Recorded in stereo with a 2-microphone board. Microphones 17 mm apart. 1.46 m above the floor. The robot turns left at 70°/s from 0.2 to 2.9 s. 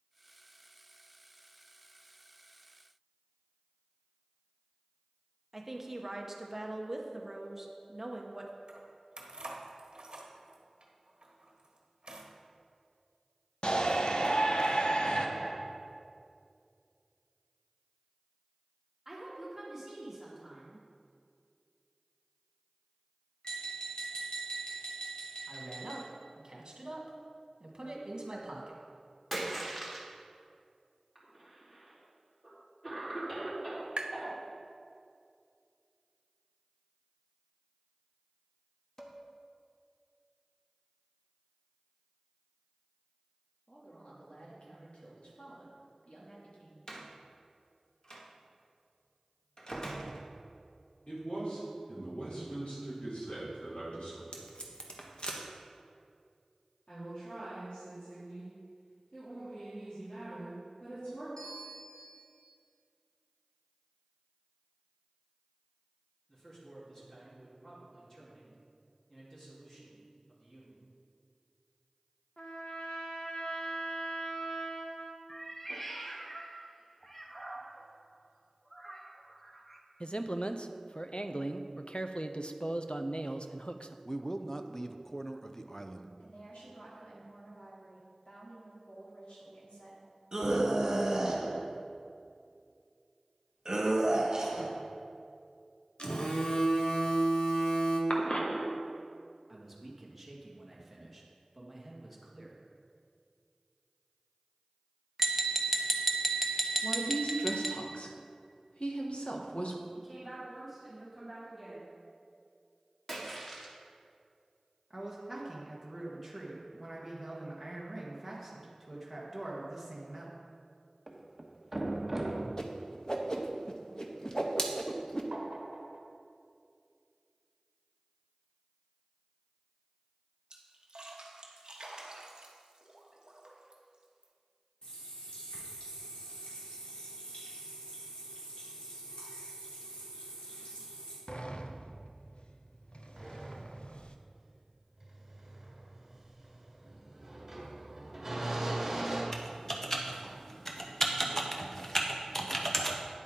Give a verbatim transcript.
I think he rides to battle with the rose, knowing what... I hope you'll come to see me sometime. I ran out, catched it up, and put it into my pocket. All along, the lad encountered Tilda's father, the unhappy king. It was in the Westminster Gazette that I discovered. I will try, said Zigby. It won't be an easy matter, but it's work. The first war of this kind would probably terminate in a dissolution of the Union. His implements for angling were carefully disposed on nails and hooks. We will not leave a corner of the island. And there she brought him an horn of ivory, bound with gold richly inset. I was weak and shaking when I finished, but my head was clear. Why these dress talks? He himself was... He came back once, and he'll come back again. I was hacking at the root of a tree when I beheld an iron ring fastened to a trap door of the same metal.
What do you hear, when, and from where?
5.5 s a woman speaking: 10° right (ahead or behind), 1.0 m
8.7 s keys jangling: 45° right (ahead or behind), 1.3 m
13.6 s a shout: 55° left (ahead or behind), 0.9 m
19.1 s a woman speaking: 10° right (ahead or behind), 3 m
23.4 s tapping: 50° left (ahead or behind), 3 m
25.5 s a man speaking: 45° right (ahead or behind), 1.8 m
29.3 s a splash: 10° left (ahead or behind), 1.6 m
31.1 s a cough: 25° left (ahead or behind), 3.5 m
34.0 s tapping: 75° right (ahead or behind), 0.6 m
39.0 s dishes clattering: 15° left (ahead or behind), 1.1 m
43.7 s a man speaking: 70° left (ahead or behind), 2.5 m
46.9 s a door slam: 45° left (ahead or behind), 1.3 m
51.1 s a man speaking: 75° left (ahead or behind), 3.5 m
54.3 s tape being pulled: 50° left (ahead or behind), 1.1 m
56.9 s a woman speaking: 80° left, 3 m
61.4 s a bell: 35° left (ahead or behind), 1.7 m
66.3 s a man speaking: 25° left (ahead or behind), 3.5 m
72.4 s a trumpet: 70° left (ahead or behind), 1.0 m
75.3 s a cat meowing: 20° left (ahead or behind), 0.8 m
80.0 s a man speaking: 60° left (ahead or behind), 0.5 m
84.0 s a man speaking: 20° left (ahead or behind), 0.6 m
86.2 s a woman speaking: 75° left (ahead or behind), 3 m
90.3 s a scream: 30° right (ahead or behind), 1.6 m
96.0 s a phone buzzing: 50° left (ahead or behind), 1.0 m
98.1 s a cough: 50° left (ahead or behind), 1.5 m
99.5 s a man speaking: 5° right (ahead or behind), 1.9 m
105.2 s tapping: 10° right (ahead or behind), 0.8 m
106.8 s a woman speaking: 70° left (ahead or behind), 1.2 m
109.9 s a woman speaking: 5° left (ahead or behind), 3 m
113.1 s a splash: 15° left (ahead or behind), 1.5 m
114.9 s a man speaking: 5° left (ahead or behind), 1.4 m
121.1 s a thud: centre (ahead or behind), 1.2 m
122.6 s a whoosh: 40° left (ahead or behind), 0.8 m
125.3 s tapping: 65° right (ahead or behind), 1.2 m
130.5 s a splash: 45° right (ahead or behind), 1.1 m
134.8 s a running tap: 55° left (ahead or behind), 3 m
141.3 s a sliding door: 55° left (ahead or behind), 0.5 m
143.2 s a sliding door: 15° right (ahead or behind), 2.5 m
149.3 s typing on a keyboard: 20° left (ahead or behind), 0.9 m